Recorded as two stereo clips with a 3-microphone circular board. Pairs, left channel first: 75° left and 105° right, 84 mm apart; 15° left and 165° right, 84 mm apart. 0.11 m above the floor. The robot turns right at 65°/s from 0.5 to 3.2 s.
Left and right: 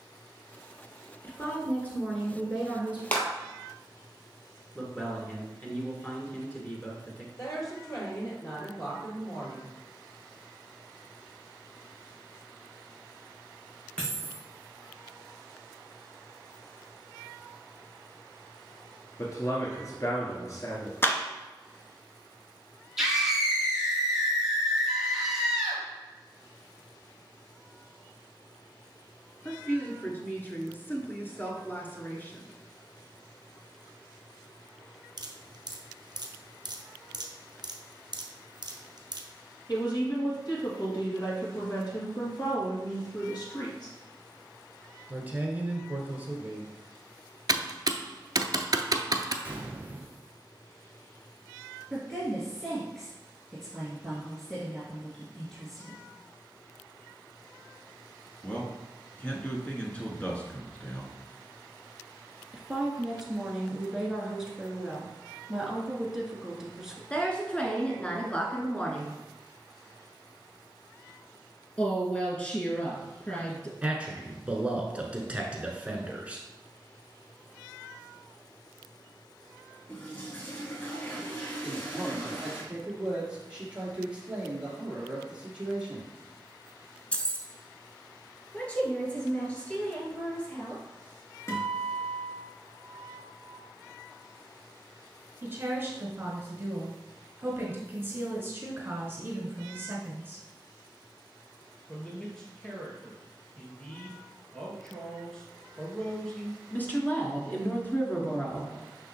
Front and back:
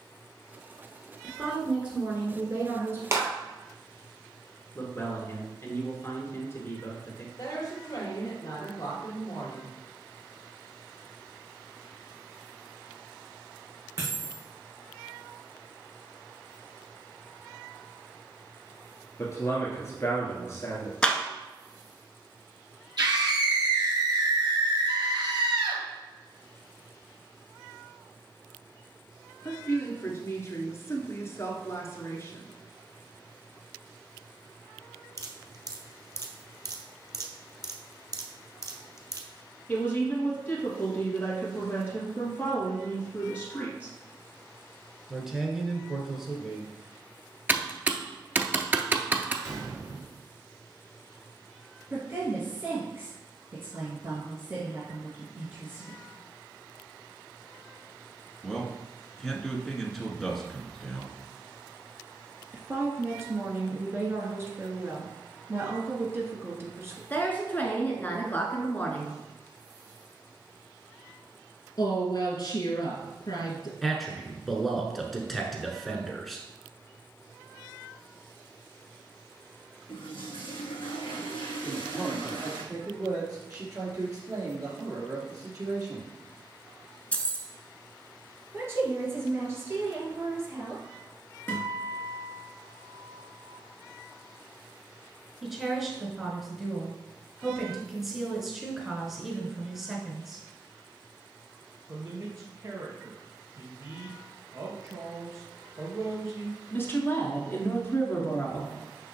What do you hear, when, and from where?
1.2 s a woman speaking: 90° left, 1.7 m; by 3.0 s 155° right, 1.7 m
3.1 s a clap: 140° left, 1.8 m; by 3.3 s 145° left, 1.8 m
4.8 s a man speaking: 25° left, 1.7 m
7.4 s a woman speaking: 45° left, 2.5 m
14.0 s a dropped coin: 150° left, 3 m
19.2 s a man speaking: 50° left, 1.6 m
21.0 s a clap: 80° left, 1.3 m
23.0 s a scream: 170° left, 3 m
29.4 s a woman speaking: 30° left, 1.4 m
35.2 s dripping: 125° right, 1.0 m
39.7 s a woman speaking: 80° left, 3 m
45.1 s a man speaking: 90° right, 1.3 m
47.5 s typing on a keyboard: 105° right, 0.6 m
49.5 s a gunshot: 155° right, 1.2 m
51.9 s a woman speaking: 155° left, 1.8 m
58.4 s a man speaking: 100° left, 1.2 m
62.5 s a woman speaking: 175° left, 1.3 m
67.1 s a woman speaking: 25° left, 1.1 m
71.8 s a woman speaking: 10° left, 2.5 m
73.8 s a man speaking: 70° right, 1.1 m
79.9 s a toilet flushing: 10° left, 2 m
81.6 s a man speaking: 175° right, 2.5 m
87.1 s keys jangling: 40° left, 0.7 m
88.5 s a woman speaking: 145° left, 2 m
91.5 s a guitar: 65° left, 1.9 m
95.4 s a woman speaking: 85° right, 1.3 m
101.9 s a man speaking: 155° left, 1.8 m
106.7 s a woman speaking: 35° left, 1.3 m